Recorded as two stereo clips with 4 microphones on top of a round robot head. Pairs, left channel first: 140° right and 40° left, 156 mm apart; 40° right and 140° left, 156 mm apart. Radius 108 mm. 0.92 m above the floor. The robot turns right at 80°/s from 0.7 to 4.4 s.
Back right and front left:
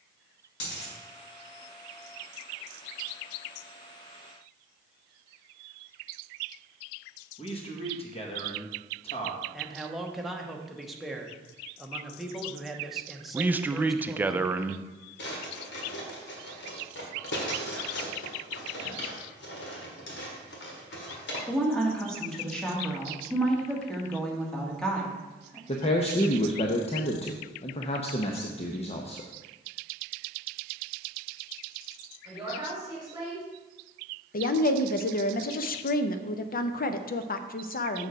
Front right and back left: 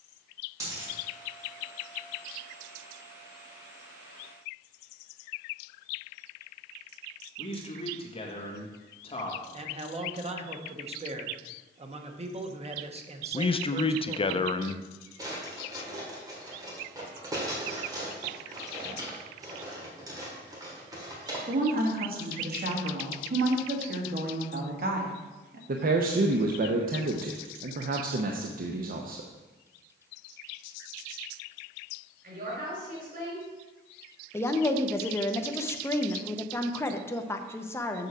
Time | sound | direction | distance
0.6 | a dropped coin | 145° right | 4 m
7.4 | a man speaking | 90° right | 1.8 m
9.5 | a man speaking | 130° left | 1.1 m
13.3 | a man speaking | 30° right | 0.6 m
15.2 | a drawer | 150° right | 1.6 m
21.5 | a woman speaking | 135° left | 1.7 m
25.7 | a man speaking | 170° left | 0.7 m
32.2 | a woman speaking | 115° left | 4.5 m
34.3 | a woman speaking | 115° right | 0.6 m